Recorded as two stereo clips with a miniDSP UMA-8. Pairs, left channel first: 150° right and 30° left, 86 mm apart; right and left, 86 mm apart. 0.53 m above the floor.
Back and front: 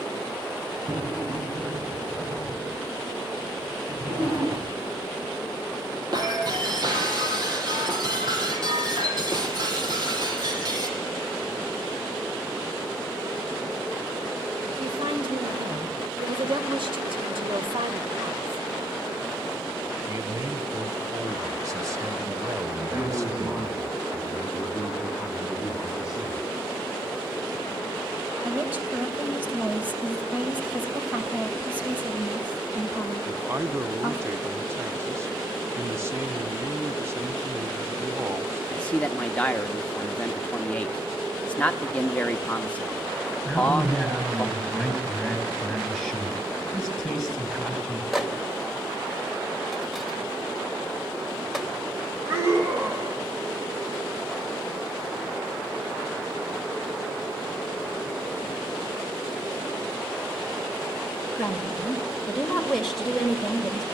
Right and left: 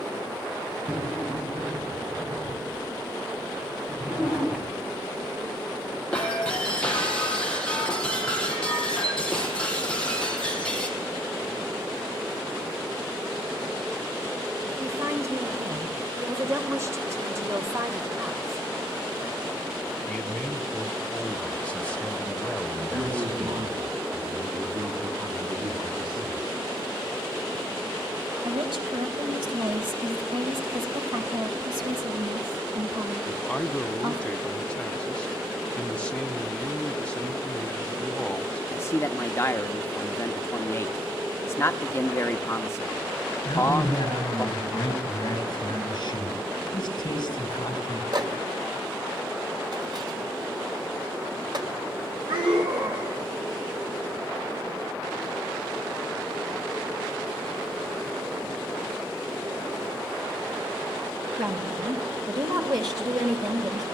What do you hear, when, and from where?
0.9 s a drawer: 10° left, 7.5 m
6.1 s breaking glass: 10° right, 4.5 m
14.8 s a woman speaking: 35° left, 2 m
20.1 s a man speaking: 15° right, 2 m
22.9 s a man speaking: 110° left, 5.5 m
28.4 s a woman speaking: 100° left, 3 m
33.2 s a man speaking: 20° right, 0.9 m
38.7 s a man speaking: 90° right, 1.1 m
43.5 s a man speaking: 55° right, 8.5 m
48.1 s a microwave: 120° left, 2 m
52.3 s a scream: 95° left, 7 m
61.4 s a woman speaking: 120° left, 2 m